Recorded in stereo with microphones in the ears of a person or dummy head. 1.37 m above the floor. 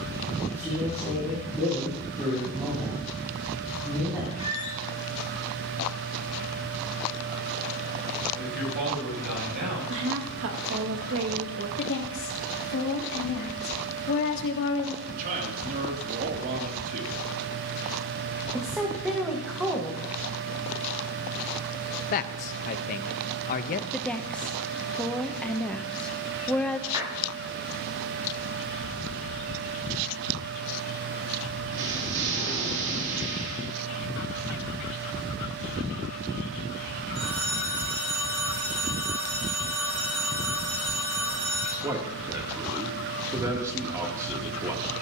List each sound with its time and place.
0.5 s a man speaking: 15° right (ahead or behind), 8.5 m
4.4 s a squeak: 25° right (ahead or behind), 3.5 m
8.3 s a man speaking: 55° right (ahead or behind), 8 m
9.9 s a woman speaking: 70° right (ahead or behind), 2 m
11.8 s a woman speaking: 60° left (ahead or behind), 3 m
15.1 s a man speaking: 50° right (ahead or behind), 2.5 m
18.5 s a woman speaking: 5° right (ahead or behind), 1.7 m
22.1 s a man speaking: 45° left (ahead or behind), 1.0 m
23.9 s a woman speaking: centre (ahead or behind), 0.7 m
26.9 s a clap: 30° right (ahead or behind), 10 m
31.7 s an explosion: 70° right (ahead or behind), 3 m
37.1 s a phone ringing: 35° right (ahead or behind), 5 m
41.8 s a man speaking: 20° right (ahead or behind), 2.5 m